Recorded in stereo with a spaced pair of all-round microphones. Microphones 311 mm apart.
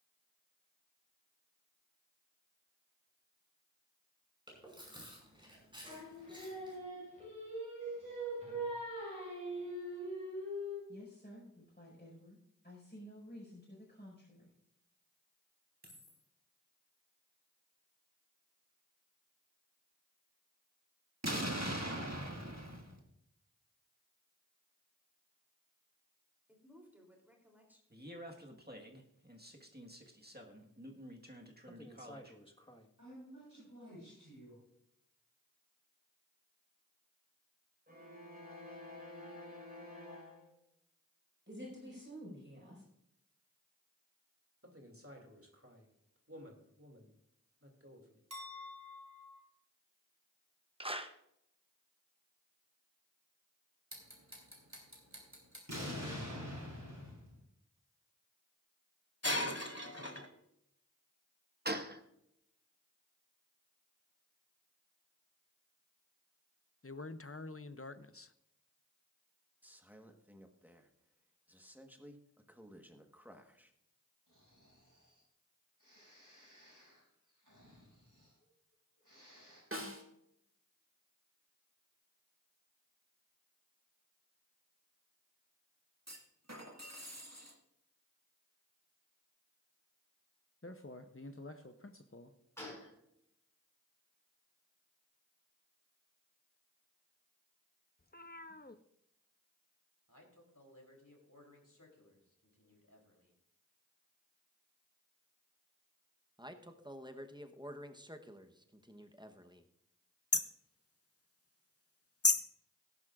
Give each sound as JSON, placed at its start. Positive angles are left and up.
{"t": 4.5, "sound": "chewing", "side_deg": -15, "distance_m": 5.5}
{"t": 5.8, "sound": "singing", "side_deg": -20, "distance_m": 7.0}
{"t": 10.9, "sound": "a woman speaking", "side_deg": 30, "distance_m": 5.0}
{"t": 15.8, "sound": "a dropped coin", "side_deg": -30, "distance_m": 3.5}
{"t": 21.2, "sound": "an explosion", "side_deg": -55, "distance_m": 1.7}
{"t": 26.5, "sound": "a woman speaking", "side_deg": -5, "distance_m": 3.0}
{"t": 27.9, "sound": "a man speaking", "side_deg": -30, "distance_m": 1.6}
{"t": 31.7, "sound": "a man speaking", "side_deg": 15, "distance_m": 1.5}
{"t": 33.0, "sound": "a woman speaking", "side_deg": -75, "distance_m": 8.5}
{"t": 37.9, "sound": "a violin", "side_deg": -30, "distance_m": 5.5}
{"t": 41.5, "sound": "a woman speaking", "side_deg": -40, "distance_m": 5.0}
{"t": 44.6, "sound": "a man speaking", "side_deg": -45, "distance_m": 2.5}
{"t": 48.3, "sound": "a clink", "side_deg": -75, "distance_m": 3.5}
{"t": 50.8, "sound": "a clap", "side_deg": -20, "distance_m": 0.8}
{"t": 53.9, "sound": "ticking", "side_deg": -65, "distance_m": 3.5}
{"t": 55.7, "sound": "an explosion", "side_deg": -70, "distance_m": 8.0}
{"t": 59.2, "sound": "breaking glass", "side_deg": 50, "distance_m": 1.4}
{"t": 61.6, "sound": "a gunshot", "side_deg": -30, "distance_m": 0.9}
{"t": 66.8, "sound": "a man speaking", "side_deg": 45, "distance_m": 0.6}
{"t": 69.6, "sound": "a man speaking", "side_deg": -5, "distance_m": 1.4}
{"t": 74.3, "sound": "snoring", "side_deg": -80, "distance_m": 6.5}
{"t": 79.7, "sound": "a snare drum", "side_deg": -45, "distance_m": 1.8}
{"t": 86.1, "sound": "a clunk", "side_deg": -55, "distance_m": 1.9}
{"t": 90.6, "sound": "a man speaking", "side_deg": 45, "distance_m": 0.8}
{"t": 92.6, "sound": "a gunshot", "side_deg": 10, "distance_m": 6.0}
{"t": 98.0, "sound": "a cat meowing", "side_deg": 30, "distance_m": 0.6}
{"t": 100.1, "sound": "a man speaking", "side_deg": 75, "distance_m": 3.5}
{"t": 106.4, "sound": "a man speaking", "side_deg": -15, "distance_m": 1.0}
{"t": 110.3, "sound": "hammering", "side_deg": 50, "distance_m": 0.7}